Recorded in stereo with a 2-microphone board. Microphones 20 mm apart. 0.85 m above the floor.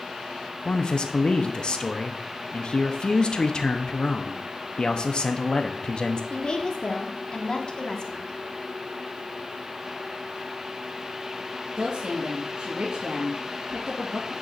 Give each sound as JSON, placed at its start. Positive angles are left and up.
{"t": 0.7, "sound": "a man speaking", "side_deg": 45, "distance_m": 0.8}
{"t": 6.3, "sound": "a woman speaking", "side_deg": 45, "distance_m": 1.6}
{"t": 11.8, "sound": "a woman speaking", "side_deg": -65, "distance_m": 1.5}